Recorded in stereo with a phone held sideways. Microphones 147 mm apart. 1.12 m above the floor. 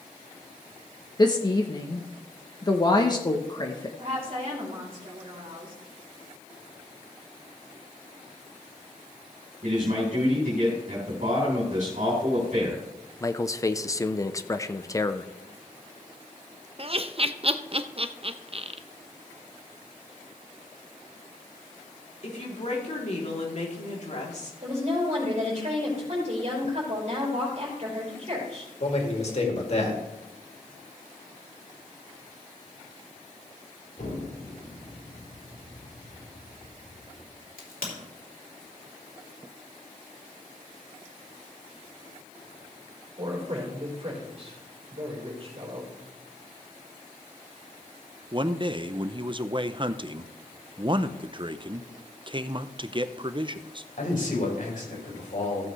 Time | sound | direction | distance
1.2 | a woman speaking | 30° left (ahead or behind) | 0.8 m
4.0 | a woman speaking | 40° right (ahead or behind) | 3 m
9.6 | a man speaking | 60° right (ahead or behind) | 4 m
13.2 | a man speaking | 20° left (ahead or behind) | 0.5 m
16.8 | laughter | 40° right (ahead or behind) | 0.6 m
22.2 | a woman speaking | 50° left (ahead or behind) | 3 m
24.6 | a woman speaking | 45° right (ahead or behind) | 4.5 m
28.8 | a man speaking | 45° left (ahead or behind) | 2.5 m
34.0 | an explosion | 70° left (ahead or behind) | 3.5 m
37.6 | a crack | 80° left | 3.5 m
43.2 | a man speaking | 45° right (ahead or behind) | 4.5 m
48.3 | a man speaking | 35° right (ahead or behind) | 0.5 m
54.0 | a man speaking | 65° left (ahead or behind) | 5 m